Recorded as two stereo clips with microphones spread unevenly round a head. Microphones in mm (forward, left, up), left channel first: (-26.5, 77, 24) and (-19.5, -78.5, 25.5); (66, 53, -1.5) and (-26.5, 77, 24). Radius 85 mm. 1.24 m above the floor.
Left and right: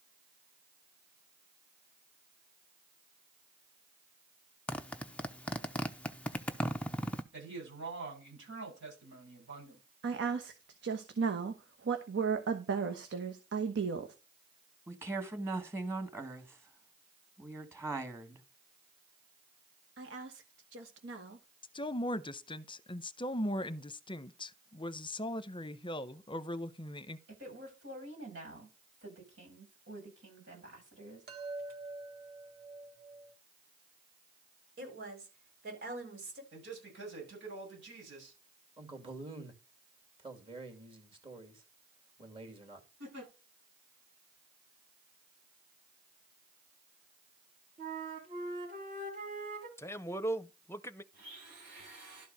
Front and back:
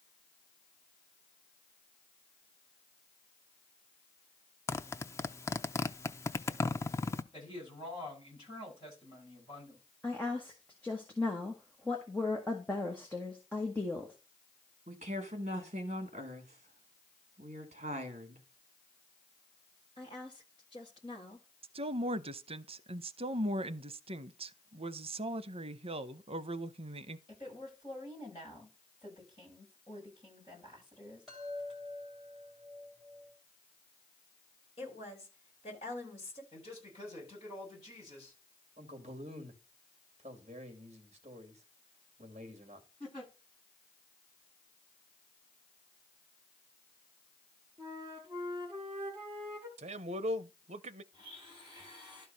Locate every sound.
4.7 s a zipper: 15° left, 0.7 m
7.3 s a woman speaking: 75° right, 10 m
10.0 s a woman speaking: 95° right, 1.1 m
14.9 s a woman speaking: 160° right, 2 m
20.0 s a woman speaking: 75° right, 1.9 m
21.6 s a woman speaking: 155° left, 0.7 m
27.3 s a woman speaking: 80° right, 9 m
31.3 s a chime: 110° right, 2.5 m
34.8 s a woman speaking: 50° right, 4 m
36.5 s a man speaking: 65° right, 7 m
38.8 s a man speaking: 145° right, 2.5 m
43.0 s a giggle: 75° right, 9 m
47.8 s a flute: 120° right, 2 m
49.8 s a man speaking: 165° left, 0.6 m
51.1 s a blender: 75° right, 9.5 m